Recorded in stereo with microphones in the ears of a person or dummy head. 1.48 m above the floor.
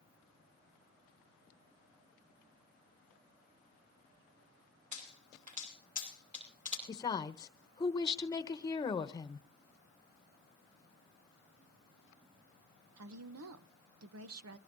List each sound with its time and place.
4.9 s a pop: 45° right (ahead or behind), 6 m
6.9 s a woman speaking: 25° left (ahead or behind), 1.1 m
13.0 s a woman speaking: 80° right, 1.0 m